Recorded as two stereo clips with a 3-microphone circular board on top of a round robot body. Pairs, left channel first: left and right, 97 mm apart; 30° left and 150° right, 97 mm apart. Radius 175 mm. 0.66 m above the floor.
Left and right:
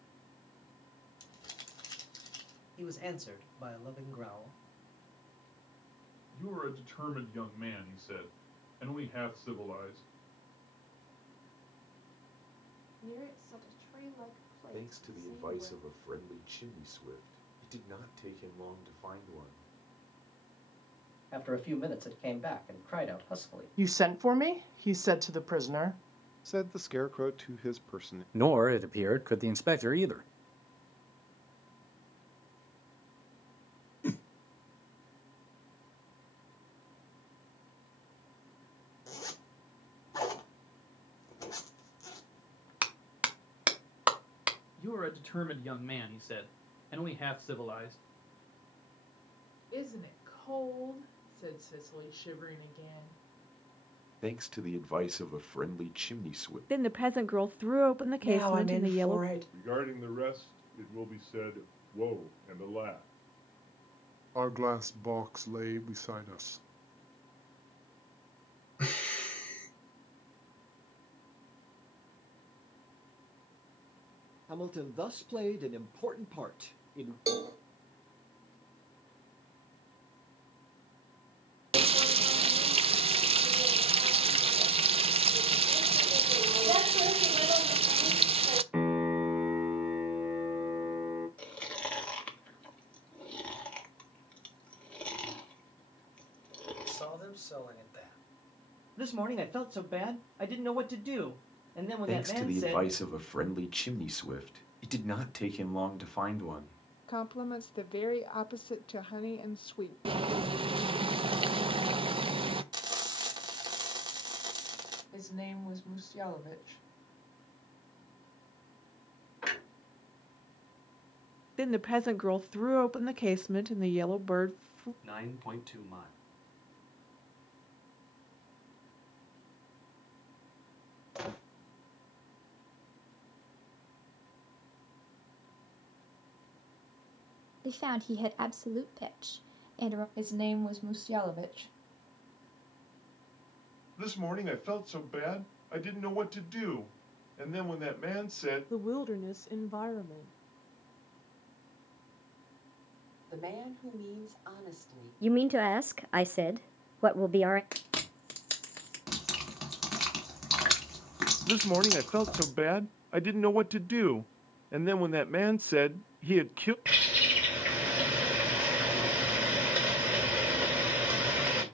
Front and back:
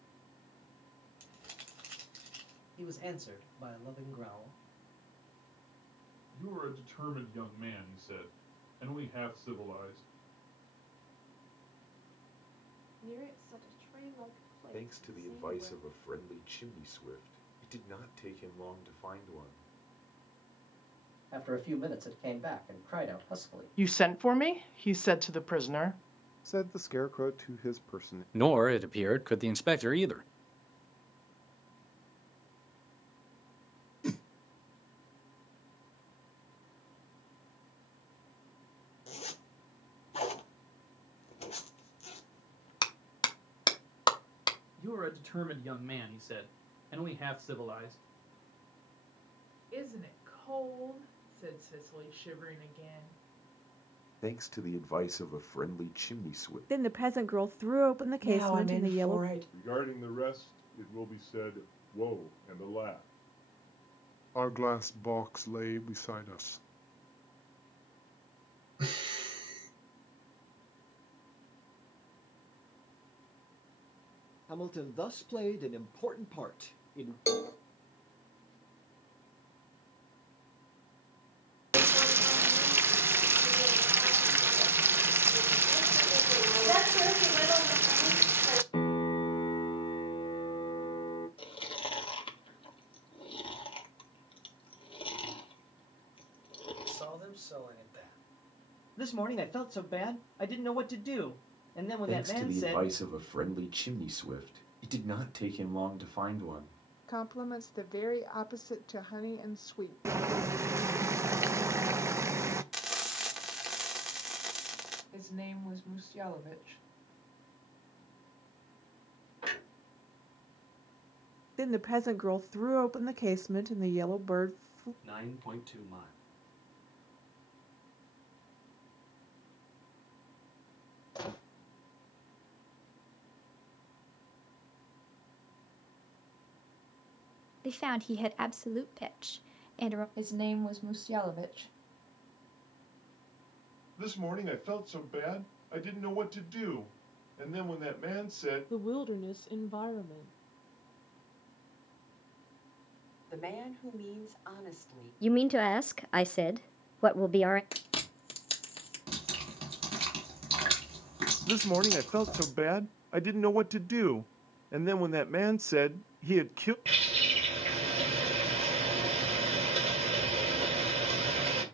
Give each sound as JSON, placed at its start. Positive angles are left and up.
{"t": 1.2, "sound": "crumpling", "azimuth_deg": 140, "distance_m": 2.5}
{"t": 2.8, "sound": "a man speaking", "azimuth_deg": -175, "distance_m": 3.5}
{"t": 6.3, "sound": "a man speaking", "azimuth_deg": 170, "distance_m": 3.0}
{"t": 13.0, "sound": "a woman speaking", "azimuth_deg": 145, "distance_m": 3.5}
{"t": 14.7, "sound": "a man speaking", "azimuth_deg": -35, "distance_m": 2.5}
{"t": 21.3, "sound": "a man speaking", "azimuth_deg": 165, "distance_m": 3.5}
{"t": 23.8, "sound": "a woman speaking", "azimuth_deg": -45, "distance_m": 0.9}
{"t": 26.4, "sound": "a man speaking", "azimuth_deg": -5, "distance_m": 0.5}
{"t": 28.3, "sound": "a man speaking", "azimuth_deg": -60, "distance_m": 0.7}
{"t": 34.0, "sound": "a whoosh", "azimuth_deg": 105, "distance_m": 1.0}
{"t": 39.1, "sound": "a zipper", "azimuth_deg": 35, "distance_m": 0.8}
{"t": 42.8, "sound": "a clap", "azimuth_deg": -15, "distance_m": 1.1}
{"t": 44.8, "sound": "a man speaking", "azimuth_deg": 155, "distance_m": 1.6}
{"t": 49.7, "sound": "a woman speaking", "azimuth_deg": 140, "distance_m": 3.0}
{"t": 54.2, "sound": "a man speaking", "azimuth_deg": -10, "distance_m": 1.1}
{"t": 56.7, "sound": "a woman speaking", "azimuth_deg": -140, "distance_m": 0.6}
{"t": 58.2, "sound": "a woman speaking", "azimuth_deg": 175, "distance_m": 4.5}
{"t": 59.5, "sound": "a man speaking", "azimuth_deg": -15, "distance_m": 1.4}
{"t": 64.3, "sound": "a man speaking", "azimuth_deg": -35, "distance_m": 0.8}
{"t": 68.8, "sound": "breathing", "azimuth_deg": 165, "distance_m": 1.4}
{"t": 74.5, "sound": "a man speaking", "azimuth_deg": -30, "distance_m": 1.1}
{"t": 77.3, "sound": "a cowbell", "azimuth_deg": -35, "distance_m": 1.0}
{"t": 81.7, "sound": "frying", "azimuth_deg": -80, "distance_m": 0.5}
{"t": 88.7, "sound": "a piano", "azimuth_deg": -10, "distance_m": 0.8}
{"t": 91.4, "sound": "chewing", "azimuth_deg": 15, "distance_m": 1.9}
{"t": 96.8, "sound": "a man speaking", "azimuth_deg": 160, "distance_m": 4.5}
{"t": 99.0, "sound": "a man speaking", "azimuth_deg": -20, "distance_m": 1.7}
{"t": 102.1, "sound": "a man speaking", "azimuth_deg": 175, "distance_m": 2.0}
{"t": 107.1, "sound": "a woman speaking", "azimuth_deg": 70, "distance_m": 1.0}
{"t": 110.0, "sound": "boiling", "azimuth_deg": -90, "distance_m": 0.8}
{"t": 112.7, "sound": "frying", "azimuth_deg": -65, "distance_m": 1.6}
{"t": 115.1, "sound": "a woman speaking", "azimuth_deg": 140, "distance_m": 3.0}
{"t": 119.4, "sound": "a clunk", "azimuth_deg": 175, "distance_m": 4.0}
{"t": 121.6, "sound": "a woman speaking", "azimuth_deg": -160, "distance_m": 0.7}
{"t": 125.0, "sound": "a man speaking", "azimuth_deg": -175, "distance_m": 3.5}
{"t": 131.2, "sound": "a gunshot", "azimuth_deg": -5, "distance_m": 1.7}
{"t": 137.6, "sound": "a woman speaking", "azimuth_deg": -70, "distance_m": 0.7}
{"t": 140.2, "sound": "a woman speaking", "azimuth_deg": -120, "distance_m": 1.5}
{"t": 144.0, "sound": "a man speaking", "azimuth_deg": 170, "distance_m": 3.5}
{"t": 148.7, "sound": "a woman speaking", "azimuth_deg": 40, "distance_m": 0.7}
{"t": 153.3, "sound": "a woman speaking", "azimuth_deg": -40, "distance_m": 2.5}
{"t": 155.2, "sound": "a woman speaking", "azimuth_deg": -40, "distance_m": 0.5}
{"t": 157.7, "sound": "chewing", "azimuth_deg": 20, "distance_m": 1.9}
{"t": 159.1, "sound": "dripping", "azimuth_deg": 180, "distance_m": 2.5}
{"t": 161.5, "sound": "a man speaking", "azimuth_deg": -135, "distance_m": 0.5}
{"t": 166.8, "sound": "a bird", "azimuth_deg": -165, "distance_m": 2.0}